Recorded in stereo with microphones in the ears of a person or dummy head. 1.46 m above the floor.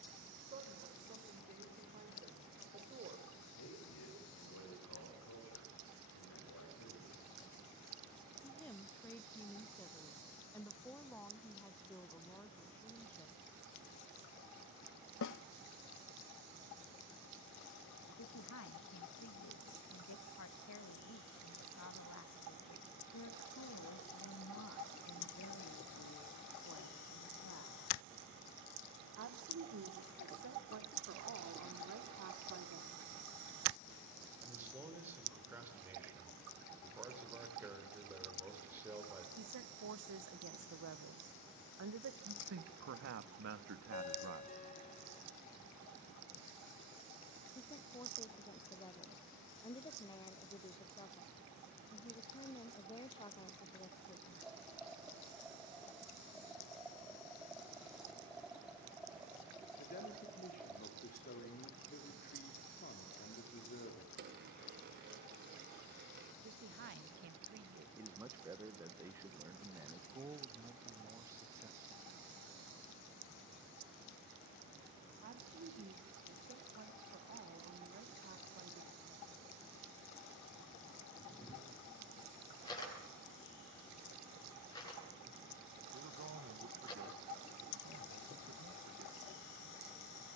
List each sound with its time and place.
0.5 s a woman speaking: 35° right (ahead or behind), 6 m
3.6 s a man speaking: 75° left (ahead or behind), 7 m
8.4 s a woman speaking: 10° left (ahead or behind), 0.7 m
15.2 s a snare drum: 65° left (ahead or behind), 0.5 m
18.2 s a woman speaking: 75° left (ahead or behind), 2 m
23.1 s a woman speaking: 80° left, 3.5 m
29.2 s a woman speaking: 65° right (ahead or behind), 3.5 m
34.4 s a man speaking: 10° right (ahead or behind), 5.5 m
39.4 s a woman speaking: 70° right (ahead or behind), 1.5 m
42.2 s a man speaking: 60° right (ahead or behind), 2 m
43.9 s a ringtone: 35° left (ahead or behind), 1.1 m
47.5 s a woman speaking: 20° left (ahead or behind), 0.5 m
54.4 s boiling: 5° right (ahead or behind), 3 m
59.8 s a man speaking: 40° left (ahead or behind), 4.5 m
64.2 s a dropped coin: 50° right (ahead or behind), 1.5 m
66.4 s a woman speaking: 55° right (ahead or behind), 1.3 m
68.0 s a man speaking: 15° right (ahead or behind), 1.4 m
70.1 s a man speaking: 15° right (ahead or behind), 0.7 m
75.2 s a woman speaking: 45° right (ahead or behind), 3.5 m
81.2 s a camera shutter: 20° left (ahead or behind), 9 m
85.9 s a man speaking: 55° right (ahead or behind), 1.6 m